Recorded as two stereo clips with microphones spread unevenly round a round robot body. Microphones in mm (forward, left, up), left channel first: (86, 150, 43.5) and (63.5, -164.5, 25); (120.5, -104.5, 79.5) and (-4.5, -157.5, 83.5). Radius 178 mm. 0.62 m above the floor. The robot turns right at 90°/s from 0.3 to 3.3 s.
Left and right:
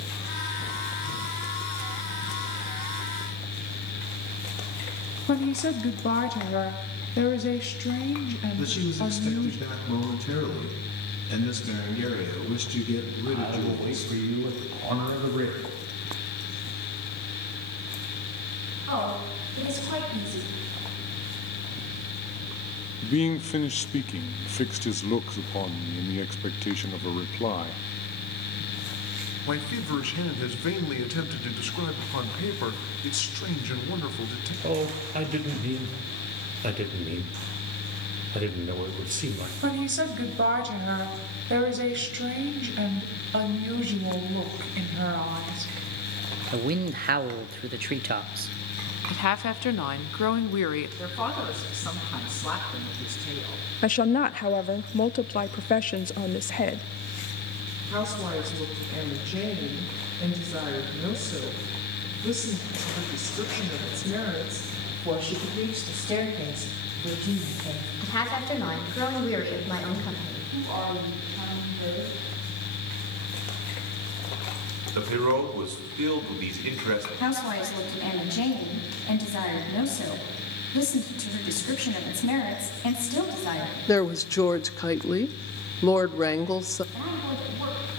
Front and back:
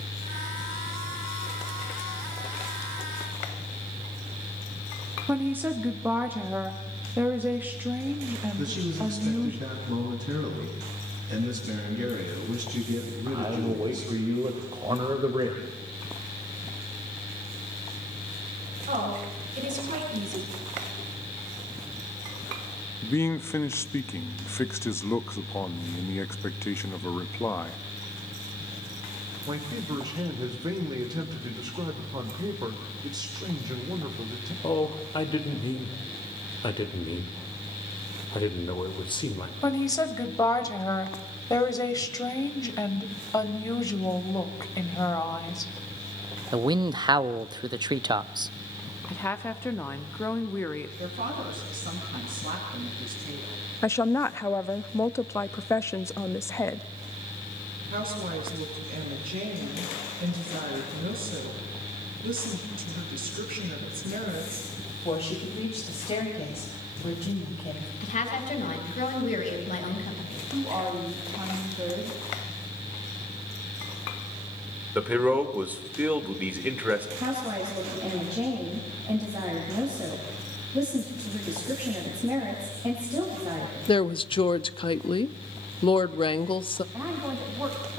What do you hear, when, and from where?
5.3 s a woman speaking: 130° left, 1.2 m
8.6 s a man speaking: 160° left, 5.5 m
13.3 s a man speaking: 100° right, 3.5 m
18.9 s a woman speaking: 140° right, 8 m
23.0 s a man speaking: 45° left, 0.8 m
29.5 s a man speaking: 135° left, 1.8 m
34.6 s a man speaking: 30° right, 2.5 m
39.6 s a woman speaking: 40° right, 3 m
46.5 s a man speaking: 120° right, 0.7 m
49.1 s a woman speaking: 95° left, 0.9 m
51.0 s a woman speaking: 170° left, 5.5 m
53.8 s a woman speaking: 55° left, 0.6 m
57.9 s a woman speaking: 175° right, 6 m
64.9 s a woman speaking: 20° right, 4.5 m
68.0 s a woman speaking: 5° left, 9.5 m
70.5 s a woman speaking: 100° right, 4.5 m
75.0 s a man speaking: 80° right, 3 m
77.2 s a woman speaking: 130° left, 4.5 m
83.9 s a woman speaking: 5° left, 0.8 m
86.9 s a woman speaking: 85° right, 4.5 m